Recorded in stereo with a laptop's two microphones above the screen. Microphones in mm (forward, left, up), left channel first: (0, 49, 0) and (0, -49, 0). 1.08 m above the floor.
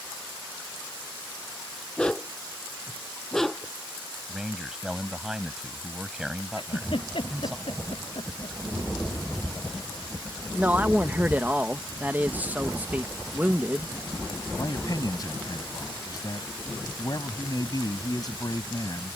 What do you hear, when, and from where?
2.0 s a dog barking: 10° left (ahead or behind); by 3.7 s 5° left (ahead or behind)
4.3 s a man speaking: 5° right (ahead or behind)
6.6 s a giggle: 65° left (ahead or behind)
10.5 s a man speaking: 15° right (ahead or behind)
14.6 s a man speaking: 45° left (ahead or behind)